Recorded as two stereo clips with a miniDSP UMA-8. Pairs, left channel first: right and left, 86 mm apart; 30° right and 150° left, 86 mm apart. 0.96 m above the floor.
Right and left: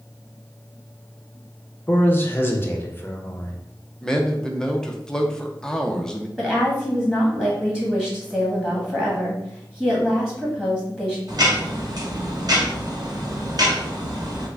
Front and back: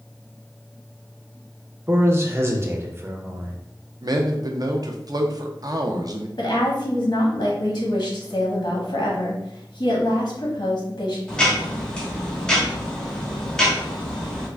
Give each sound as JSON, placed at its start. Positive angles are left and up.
{"t": 1.9, "sound": "a man speaking", "azimuth_deg": -150, "distance_m": 0.7}
{"t": 4.0, "sound": "a man speaking", "azimuth_deg": -170, "distance_m": 0.6}
{"t": 6.4, "sound": "a woman speaking", "azimuth_deg": 10, "distance_m": 1.1}
{"t": 11.3, "sound": "ticking", "azimuth_deg": 50, "distance_m": 0.9}